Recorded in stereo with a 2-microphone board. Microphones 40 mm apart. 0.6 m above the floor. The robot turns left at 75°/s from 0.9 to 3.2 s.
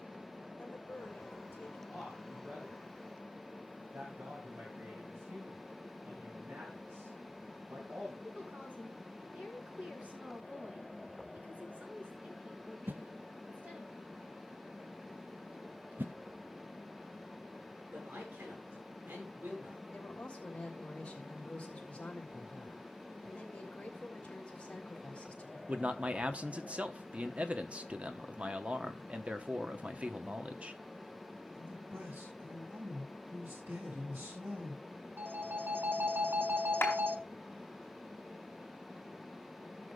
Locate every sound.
0.6 s a woman speaking: 120° left, 3 m; by 1.8 s 55° left, 3 m
1.9 s a man speaking: 15° left (ahead or behind), 4.5 m; by 8.1 s 80° right, 4.5 m
8.2 s a woman speaking: 35° right (ahead or behind), 4.5 m
12.9 s a whoosh: 60° right (ahead or behind), 0.7 m
17.9 s a man speaking: 70° right (ahead or behind), 9 m
19.9 s a woman speaking: 25° left (ahead or behind), 4 m
25.7 s a man speaking: 35° right (ahead or behind), 1.0 m
31.5 s a man speaking: 70° right (ahead or behind), 5.5 m
35.2 s a phone ringing: 60° right (ahead or behind), 1.2 m
36.8 s a clap: 65° left (ahead or behind), 3.5 m